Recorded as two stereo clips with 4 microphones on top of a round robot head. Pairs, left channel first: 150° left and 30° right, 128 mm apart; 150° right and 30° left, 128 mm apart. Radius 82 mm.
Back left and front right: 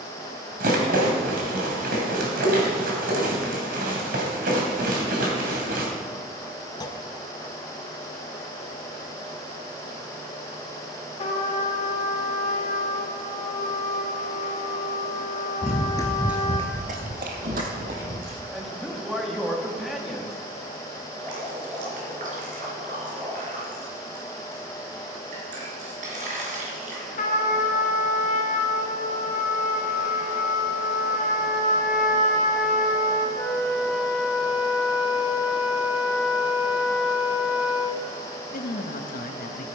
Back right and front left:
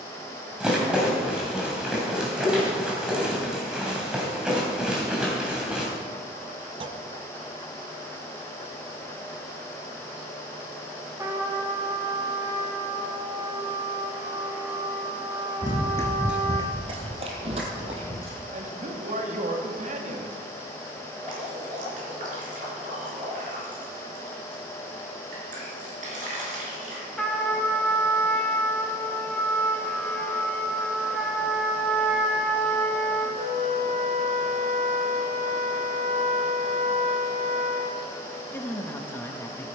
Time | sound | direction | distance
0.6 | a rattle | 50° right | 2.5 m
6.8 | a clunk | 85° left | 0.6 m
11.2 | a trumpet | 105° left | 1.4 m
15.6 | running footsteps | 170° left | 1.3 m
18.5 | a man speaking | 55° left | 2.0 m
21.2 | dripping | straight ahead | 4 m
27.2 | a trumpet | 130° left | 1.7 m
33.4 | a flute | 65° left | 3.5 m
38.5 | a man speaking | 140° left | 1.0 m